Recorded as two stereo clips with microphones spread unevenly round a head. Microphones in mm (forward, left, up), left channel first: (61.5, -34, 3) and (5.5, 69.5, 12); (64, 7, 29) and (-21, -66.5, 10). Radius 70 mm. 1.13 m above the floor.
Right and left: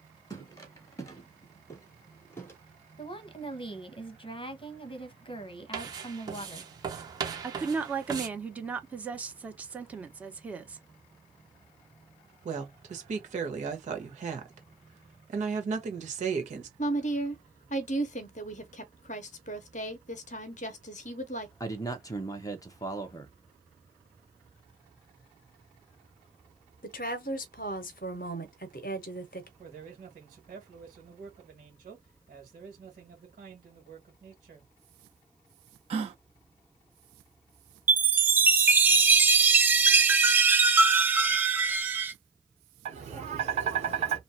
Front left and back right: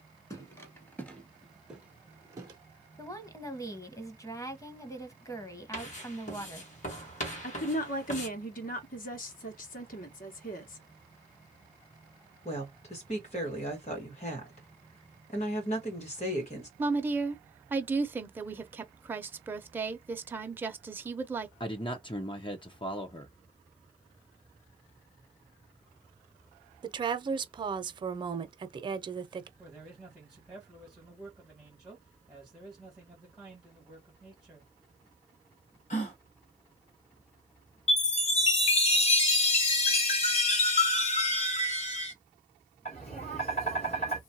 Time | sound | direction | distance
0.3 | footsteps | straight ahead | 1.6 m
3.0 | a woman speaking | 25° right | 0.9 m
5.7 | writing | 65° left | 1.1 m
7.4 | a woman speaking | 40° left | 1.0 m
12.4 | a woman speaking | 90° left | 1.6 m
16.8 | a woman speaking | 70° right | 0.6 m
21.6 | a man speaking | 10° right | 0.5 m
26.8 | a woman speaking | 90° right | 0.7 m
29.6 | a man speaking | 140° left | 2.0 m
35.9 | a gasp | 80° left | 1.0 m
37.9 | a chime | 50° left | 0.8 m
42.9 | tapping | 90° left | 1.4 m